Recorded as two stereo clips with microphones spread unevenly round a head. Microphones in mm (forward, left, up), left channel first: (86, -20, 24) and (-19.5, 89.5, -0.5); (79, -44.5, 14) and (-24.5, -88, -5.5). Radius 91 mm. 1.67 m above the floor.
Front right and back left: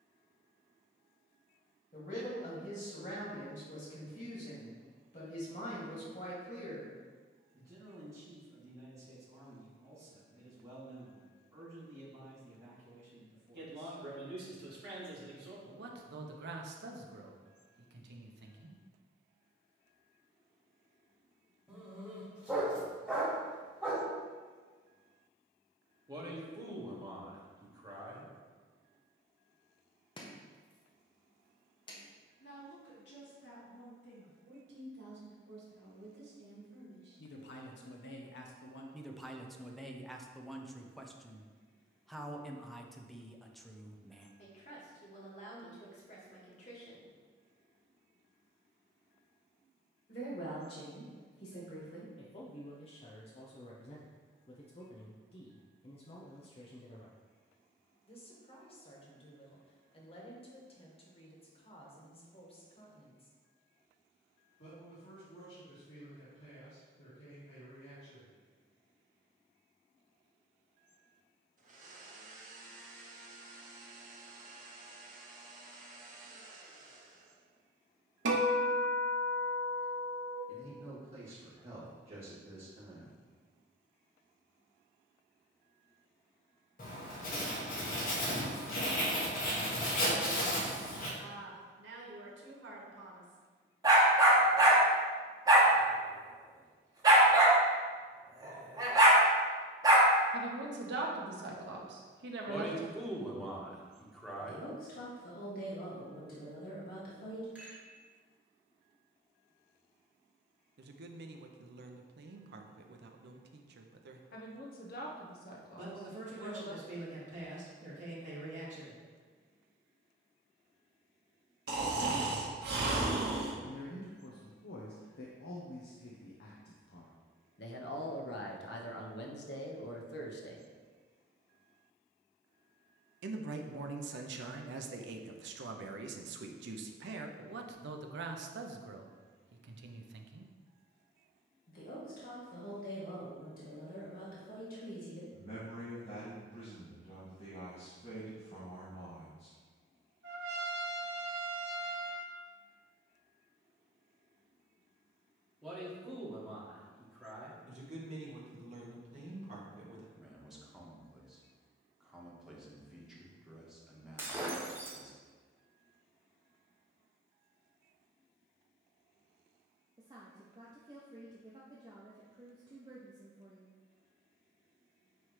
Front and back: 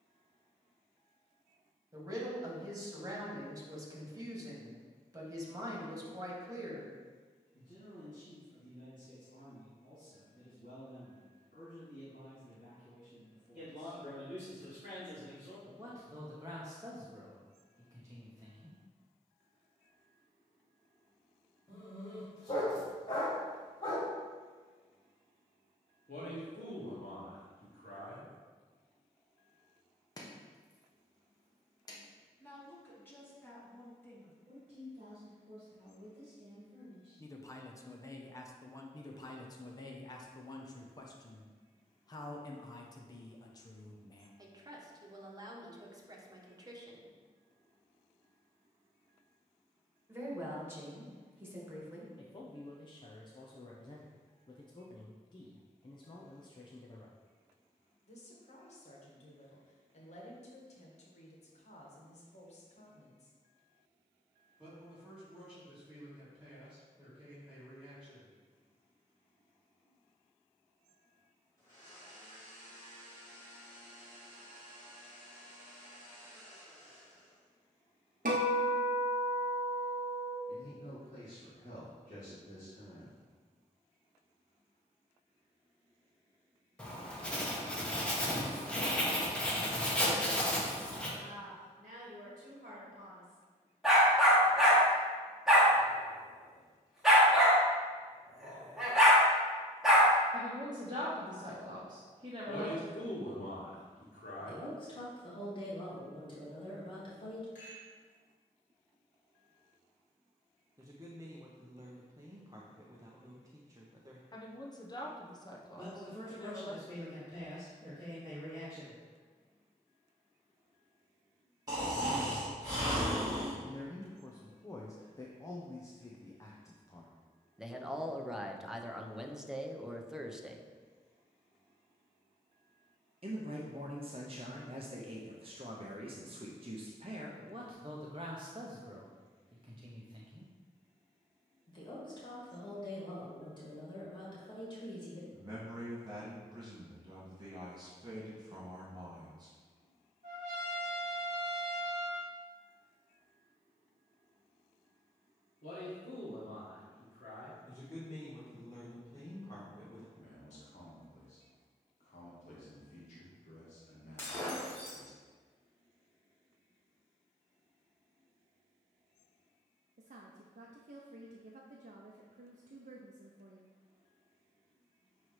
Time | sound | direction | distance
1.9 | a woman speaking | 95° right | 2 m
7.5 | a man speaking | 70° left | 2.5 m
13.5 | a man speaking | 120° left | 2.5 m
15.7 | a man speaking | 130° left | 0.9 m
21.7 | a dog barking | 45° left | 1.9 m
26.1 | a man speaking | 70° left | 1.7 m
30.2 | chopping | 5° right | 1.1 m
32.4 | a woman speaking | 50° right | 2.5 m
34.5 | a woman speaking | 140° left | 1.6 m
37.2 | a man speaking | 45° right | 0.8 m
38.9 | a man speaking | 35° left | 0.7 m
44.4 | a woman speaking | 100° right | 1.3 m
50.1 | a woman speaking | 85° right | 2 m
52.2 | a man speaking | 10° right | 0.7 m
58.1 | a woman speaking | 5° left | 1.6 m
64.6 | a man speaking | 70° right | 2.5 m
71.6 | a blender | 95° left | 1.4 m
78.2 | a guitar | 160° left | 0.8 m
80.5 | a man speaking | 85° left | 2.5 m
86.8 | writing | 50° right | 1.4 m
91.2 | a woman speaking | 145° left | 1.5 m
93.8 | a dog barking | 90° left | 1.1 m
100.3 | a woman speaking | 135° left | 1.1 m
102.5 | a man speaking | 45° left | 1.5 m
104.4 | a woman speaking | 20° right | 1.4 m
107.5 | a rattle | 50° left | 1.8 m
110.8 | a man speaking | 125° left | 0.7 m
114.3 | a woman speaking | 30° right | 1.0 m
115.8 | a man speaking | 95° left | 2.5 m
121.7 | snoring | 130° left | 1.3 m
123.6 | a man speaking | 40° right | 0.7 m
127.6 | a man speaking | 70° right | 0.8 m
133.2 | a man speaking | 140° left | 0.6 m
137.4 | a man speaking | 135° left | 0.6 m
141.7 | a woman speaking | 20° right | 2 m
145.3 | a man speaking | 105° right | 1.8 m
150.2 | a trumpet | 165° left | 0.9 m
155.6 | a man speaking | 45° left | 1.5 m
157.7 | a man speaking | 90° left | 1.7 m
160.2 | a man speaking | 45° left | 1.5 m
164.2 | breaking glass | 55° left | 1.0 m
170.0 | a woman speaking | 155° right | 0.5 m